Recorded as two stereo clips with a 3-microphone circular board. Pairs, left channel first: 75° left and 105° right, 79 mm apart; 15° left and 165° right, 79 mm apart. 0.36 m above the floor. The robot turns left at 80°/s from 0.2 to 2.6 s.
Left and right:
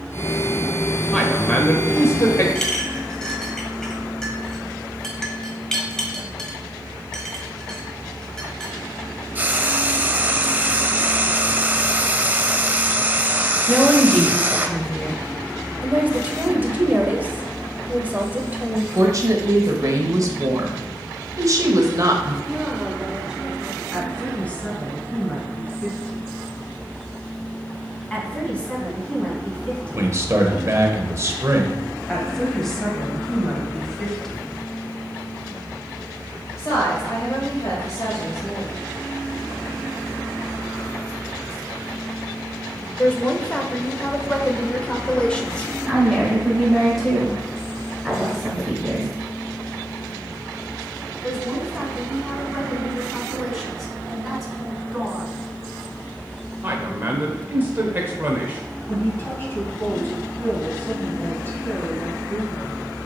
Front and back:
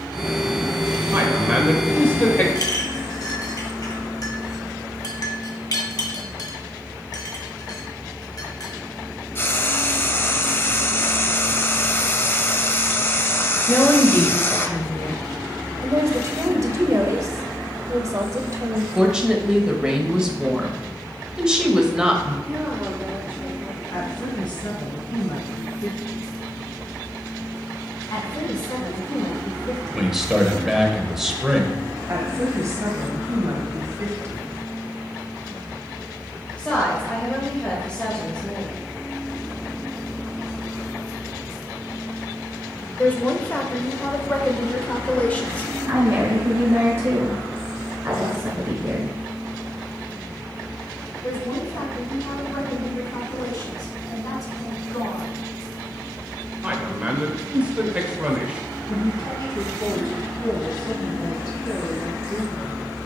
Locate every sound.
1.1 s a man speaking: 160° left, 1.3 m; by 2.5 s 55° left, 1.3 m
2.5 s a clink: 5° right, 1.5 m
9.3 s frying: 40° right, 0.6 m
13.7 s a woman speaking: 5° left, 0.9 m
15.8 s a woman speaking: 160° right, 1.1 m
18.9 s a woman speaking: 85° right, 1.3 m
22.4 s a woman speaking: 175° right, 1.5 m
23.9 s a woman speaking: 5° left, 3 m
28.1 s a woman speaking: straight ahead, 3 m
29.9 s a man speaking: 80° right, 1.2 m
32.1 s a woman speaking: 155° left, 2 m
36.6 s a woman speaking: 85° left, 1.6 m
43.0 s a woman speaking: 30° left, 1.0 m
45.9 s a woman speaking: 160° left, 1.5 m
51.2 s a woman speaking: 15° right, 3 m
56.6 s a man speaking: 115° right, 1.0 m
58.9 s a woman speaking: 15° left, 3 m